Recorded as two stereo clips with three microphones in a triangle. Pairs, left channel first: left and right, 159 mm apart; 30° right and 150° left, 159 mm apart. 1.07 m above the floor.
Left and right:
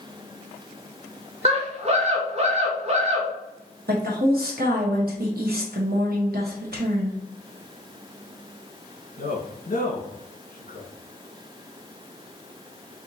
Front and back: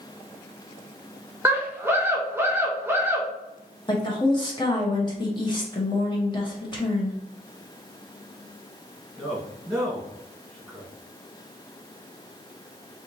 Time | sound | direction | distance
1.4 | a scream | 135° right | 0.8 m
3.9 | a woman speaking | 90° right | 1.2 m
9.2 | a man speaking | 60° left | 1.5 m